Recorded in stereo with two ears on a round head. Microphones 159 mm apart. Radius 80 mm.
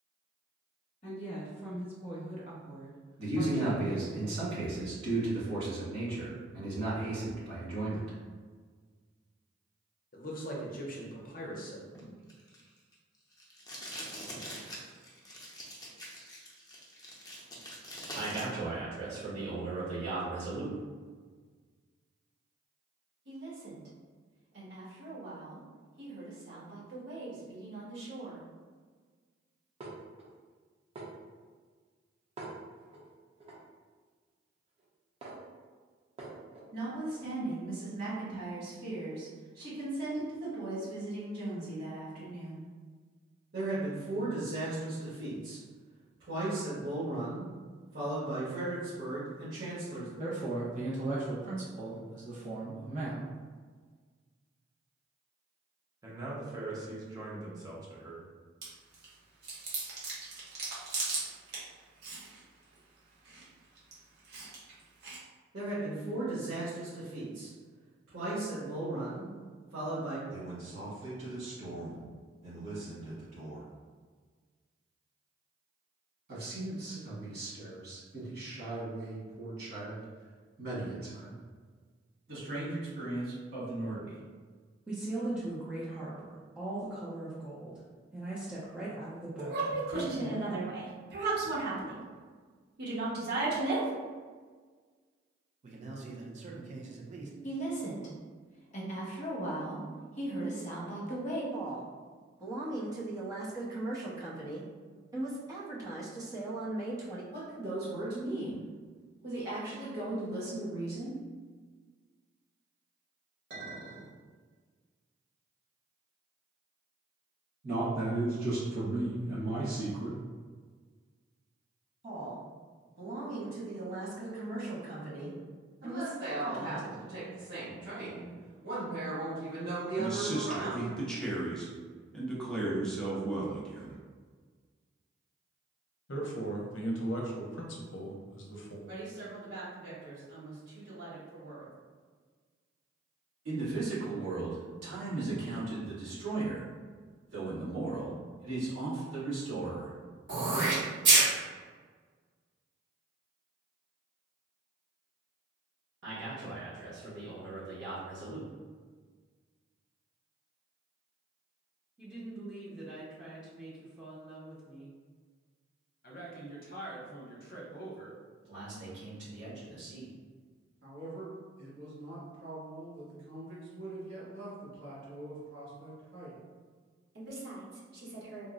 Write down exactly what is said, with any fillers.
The using up is, in some cases, due to the forces of nature and is not hastened by enjoyment. There had been four disastrous defeats, twice at Bull Run, followed by Fredericksburg and Chancellorsville. There had been four disastrous defeats, twice at Bull Run, followed by They went softly to the storeroom and listened at the door. The Strange Experience of the Nordby. We sailed into a great harbor, all the color of gold, and I stepped right out of the boat. Let me put it in another way, perhaps more happily. You do not desire to live? We can now see that in certain cases at least. He listened, and after a while, he heard a sound like the wave ball, belonging to the Alaska Commercial Company, and was advertised to sail on May twentieth. What could those words mean? Was he actually going to listen to reason? Not that is just for me and my secret. Paul, belonging to the Alaska Commercial Company, and was Unless they all advertised. happen to take the same train, one pair won't even know the My other is sister around. ate the cherries and declared herself well again. Therefore, the intellectual principle is the form. Ready circled about the victors, almost too delighted for words. In the physical world, time is accounted the destroyer, though in the moral, it is oft the restorer. I got your address from the owner of the yacht Resolute. You didn't believe that I tried to make you fall in love with me. I reckon you're tired from your trip over. At last they came to the edge of the sea. However, it was not probable that the convicts would have yet left the plateau of Prospect Height. And besides, she said her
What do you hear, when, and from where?
1.0 s a woman speaking: 40° left (ahead or behind), 0.8 m; by 4.2 s 70° right (ahead or behind), 1.9 m
3.2 s a man speaking: 65° right (ahead or behind), 1.6 m
10.1 s a man speaking: 50° left (ahead or behind), 0.6 m
11.9 s tape being pulled: 20° left (ahead or behind), 0.6 m
18.1 s a man speaking: 70° right (ahead or behind), 2.0 m
23.2 s a woman speaking: 65° right (ahead or behind), 1.5 m
29.8 s dishes clattering: 30° right (ahead or behind), 0.6 m
36.7 s a woman speaking: 55° right (ahead or behind), 1.6 m
43.5 s a man speaking: 65° right (ahead or behind), 1.4 m
50.2 s a man speaking: 40° right (ahead or behind), 1.1 m
56.0 s a man speaking: 20° right (ahead or behind), 0.7 m
58.6 s chewing: 60° right (ahead or behind), 1.0 m
65.5 s a man speaking: 75° right (ahead or behind), 1.4 m
70.3 s a man speaking: 50° right (ahead or behind), 1.4 m
76.3 s a man speaking: 55° right (ahead or behind), 1.5 m
82.3 s a man speaking: 65° right (ahead or behind), 1.8 m
84.9 s a woman speaking: 5° right (ahead or behind), 0.5 m
89.4 s a woman speaking: 60° right (ahead or behind), 1.2 m
95.6 s a man speaking: 40° right (ahead or behind), 0.6 m
97.4 s a woman speaking: 40° left (ahead or behind), 0.8 m
101.5 s a woman speaking: 20° right (ahead or behind), 0.7 m
107.3 s a woman speaking: 55° right (ahead or behind), 1.2 m
113.5 s a clink: 75° right (ahead or behind), 1.4 m
117.6 s a man speaking: 55° right (ahead or behind), 1.1 m
122.0 s a woman speaking: 45° right (ahead or behind), 1.2 m
125.8 s a woman speaking: 65° right (ahead or behind), 1.3 m
130.0 s a man speaking: 5° left (ahead or behind), 0.8 m
136.1 s a man speaking: 75° left (ahead or behind), 0.6 m
138.9 s a woman speaking: 70° right (ahead or behind), 1.9 m
143.4 s a man speaking: 85° right, 1.9 m
150.3 s throat clearing: 65° right (ahead or behind), 1.2 m
156.0 s a man speaking: 65° right (ahead or behind), 1.1 m
162.0 s a woman speaking: 5° right (ahead or behind), 0.7 m
166.0 s a man speaking: 50° left (ahead or behind), 0.8 m
168.4 s a man speaking: 70° right (ahead or behind), 1.7 m
170.8 s a man speaking: 70° right (ahead or behind), 1.2 m
177.2 s a woman speaking: 60° right (ahead or behind), 1.0 m